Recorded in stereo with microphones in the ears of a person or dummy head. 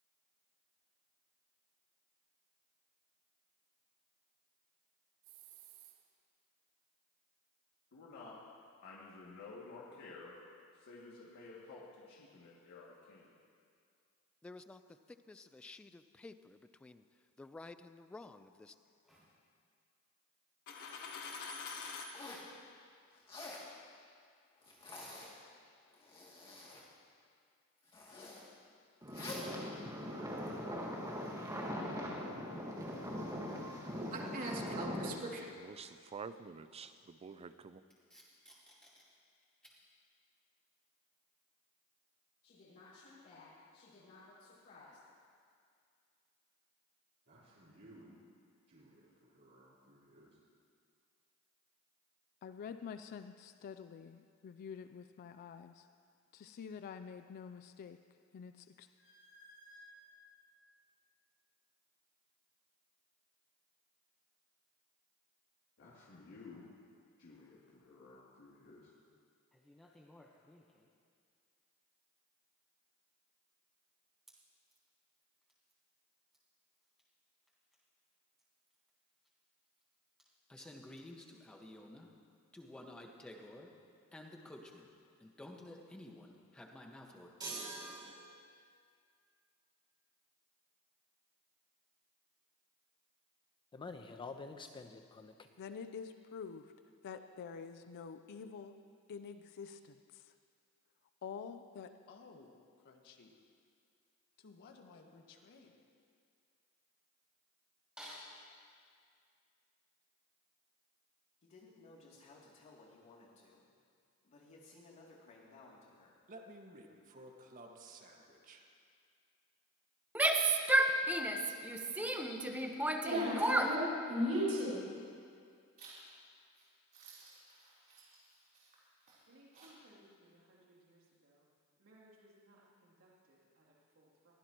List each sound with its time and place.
5.2 s a hiss: 70° right (ahead or behind), 3 m
7.9 s a man speaking: 60° left (ahead or behind), 2.5 m
14.4 s a man speaking: 15° left (ahead or behind), 0.5 m
18.9 s a microwave: centre (ahead or behind), 6.5 m
20.7 s a dropped coin: 60° left (ahead or behind), 1.8 m
22.1 s a zipper: 25° left (ahead or behind), 2.5 m
29.0 s snoring: 20° right (ahead or behind), 1.7 m
34.1 s a man speaking: 45° right (ahead or behind), 2.5 m
35.6 s a man speaking: 35° right (ahead or behind), 0.5 m
37.9 s tape being pulled: 10° left (ahead or behind), 3.5 m
42.4 s a woman speaking: 60° left (ahead or behind), 6 m
47.2 s a man speaking: 60° right (ahead or behind), 4 m
52.4 s a woman speaking: 55° left (ahead or behind), 0.5 m
59.0 s a squeak: 80° left, 7 m
65.8 s a man speaking: 70° left (ahead or behind), 3 m
69.5 s a man speaking: 10° left (ahead or behind), 1.1 m
74.3 s a pop: centre (ahead or behind), 3 m
80.5 s a man speaking: 10° left (ahead or behind), 1.4 m
87.4 s a chime: 25° right (ahead or behind), 1.8 m
93.7 s a man speaking: 25° left (ahead or behind), 1.0 m
95.6 s a woman speaking: 60° left (ahead or behind), 0.7 m
102.1 s a woman speaking: 65° left (ahead or behind), 1.9 m
108.0 s a snare drum: 5° right (ahead or behind), 5.5 m
111.4 s a man speaking: 40° left (ahead or behind), 3 m
116.3 s a man speaking: 45° right (ahead or behind), 1.8 m
120.2 s a shout: 10° right (ahead or behind), 1.2 m
123.0 s a woman speaking: 45° right (ahead or behind), 5 m
125.8 s a zipper: 50° right (ahead or behind), 4 m
129.3 s a woman speaking: 85° right, 3 m